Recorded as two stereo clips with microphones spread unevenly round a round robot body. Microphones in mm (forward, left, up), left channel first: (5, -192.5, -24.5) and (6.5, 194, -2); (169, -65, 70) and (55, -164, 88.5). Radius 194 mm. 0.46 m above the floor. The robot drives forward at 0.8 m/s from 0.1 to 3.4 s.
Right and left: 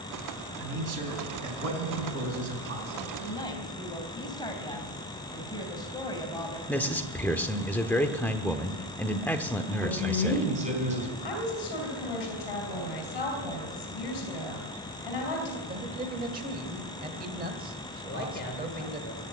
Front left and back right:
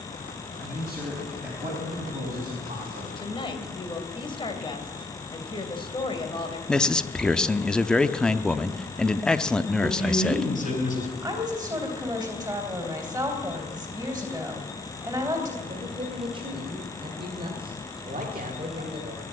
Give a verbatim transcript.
research and what he proposes impossible. Tonight, you will feast our guests and hear the story of all their... Missus Pearson is a very kind woman and an excellent nurse, I said. I was a sort of commercial traveler myself once, years ago, and I liked to look at living a tree and eat nuts. Well, I can't live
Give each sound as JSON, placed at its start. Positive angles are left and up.
{"t": 0.6, "sound": "a man speaking", "azimuth_deg": 130, "distance_m": 3.0}
{"t": 3.1, "sound": "a woman speaking", "azimuth_deg": -10, "distance_m": 3.0}
{"t": 6.7, "sound": "a man speaking", "azimuth_deg": -20, "distance_m": 0.8}
{"t": 9.8, "sound": "a man speaking", "azimuth_deg": 20, "distance_m": 4.5}
{"t": 11.2, "sound": "a woman speaking", "azimuth_deg": -65, "distance_m": 3.5}
{"t": 15.7, "sound": "a man speaking", "azimuth_deg": 160, "distance_m": 2.0}
{"t": 18.1, "sound": "a man speaking", "azimuth_deg": -145, "distance_m": 1.7}